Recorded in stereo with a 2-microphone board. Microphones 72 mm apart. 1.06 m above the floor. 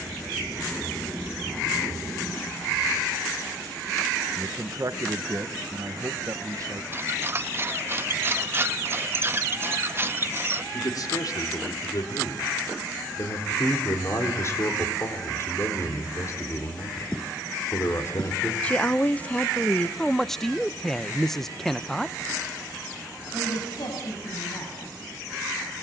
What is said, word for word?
They contracted a bit, and I hope that we shall... You could scarcely believe the good news. They have proved they're not a historical problem to many in the investigating mind. For there are benefits. She always had believed. How much do you pay, Missus Kennicott?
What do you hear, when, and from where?
4.4 s a man speaking: 45° right (ahead or behind), 1.0 m
6.9 s a squeak: 30° right (ahead or behind), 0.6 m
10.7 s a man speaking: 55° left (ahead or behind), 3 m
13.2 s a man speaking: 40° left (ahead or behind), 3.5 m
18.6 s a woman speaking: 20° left (ahead or behind), 0.6 m
20.0 s a man speaking: 5° left (ahead or behind), 0.5 m
23.3 s a man speaking: 90° left, 6 m